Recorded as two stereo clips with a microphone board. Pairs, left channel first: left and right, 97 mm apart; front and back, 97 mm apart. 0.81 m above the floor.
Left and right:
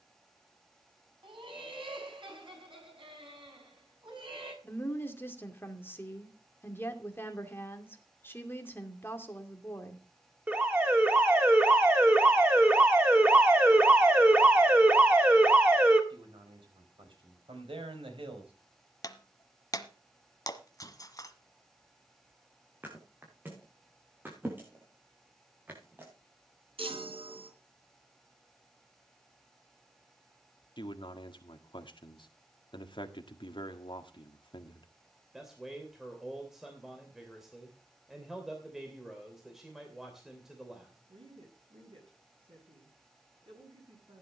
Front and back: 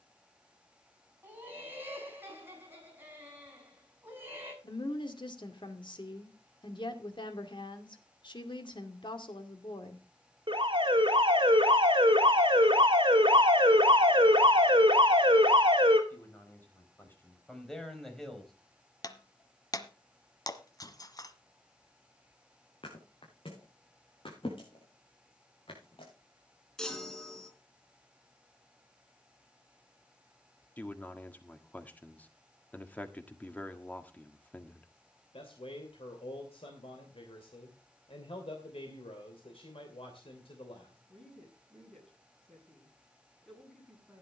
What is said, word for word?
The moon is distant from the sea, and yet with amber hands she leads him, docile as a boy. He would not answer her question. From there in the hills. He would not answer my questions, then affected to be very lofty and offended. Bess waved her old sunbonnet vigorously and held up the baby rose that she might watch them to the last. Read it, read it, Betty. It will give you pleasure.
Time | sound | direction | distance
1.2 | laughter | 115° right | 7 m
4.6 | a woman speaking | 25° left | 2.5 m
10.5 | an alarm | 155° right | 3 m
16.1 | a man speaking | 70° right | 5 m
17.5 | a man speaking | 85° right | 3.5 m
19.0 | breaking glass | 45° left | 1.3 m
22.8 | a thud | 20° right | 5 m
26.8 | a chime | 85° right | 3.5 m
30.8 | a man speaking | 70° left | 1.7 m
35.3 | a man speaking | 5° right | 3 m
41.1 | a woman speaking | 85° right | 8 m